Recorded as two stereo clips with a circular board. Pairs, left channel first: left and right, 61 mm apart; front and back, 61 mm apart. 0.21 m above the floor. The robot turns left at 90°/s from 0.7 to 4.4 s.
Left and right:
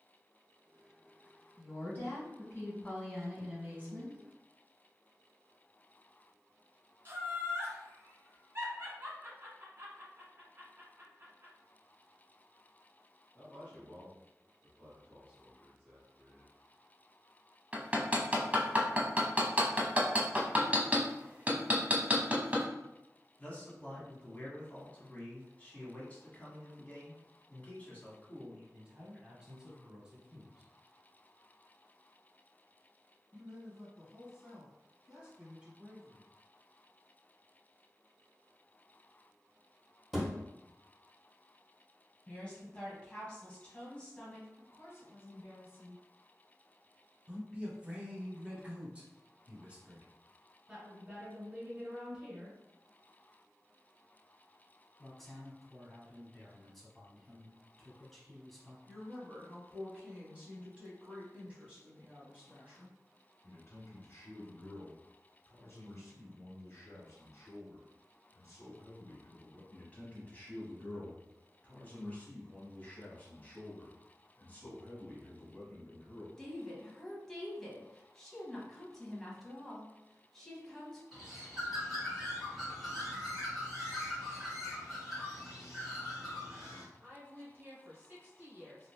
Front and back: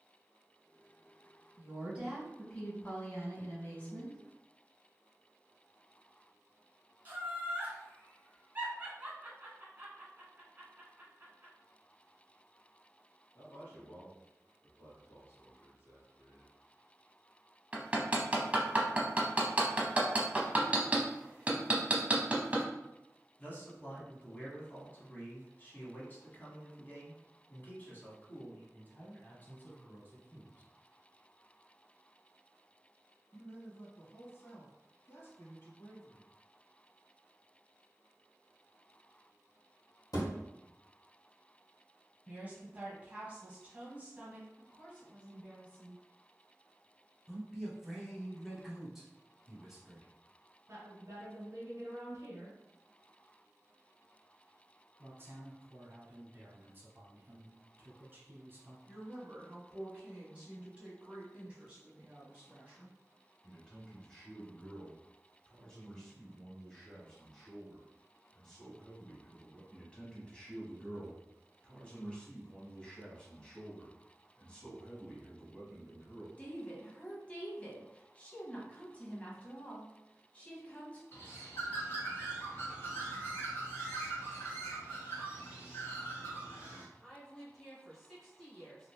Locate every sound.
1.6 s a woman speaking: 155° left, 1.4 m; by 4.2 s 80° right, 1.4 m
7.0 s laughter: 125° right, 1.7 m
13.3 s a man speaking: 35° left, 1.3 m
17.7 s hammering: 135° right, 0.7 m
23.4 s a man speaking: 35° left, 1.4 m
28.7 s a man speaking: 25° right, 1.1 m
33.3 s a man speaking: 20° right, 1.3 m
40.1 s a thud: straight ahead, 1.8 m
42.3 s a woman speaking: 145° left, 1.5 m
44.6 s a woman speaking: 60° left, 1.7 m
47.3 s a man speaking: 110° right, 1.1 m
50.7 s a woman speaking: 155° right, 1.9 m
55.0 s a man speaking: 175° left, 1.1 m
58.9 s a woman speaking: 135° right, 1.4 m
63.4 s a man speaking: 90° left, 1.7 m
69.7 s a man speaking: 55° left, 1.1 m
76.4 s a woman speaking: 15° left, 1.0 m
81.1 s a bird: straight ahead, 1.9 m
87.0 s a woman speaking: 80° right, 1.3 m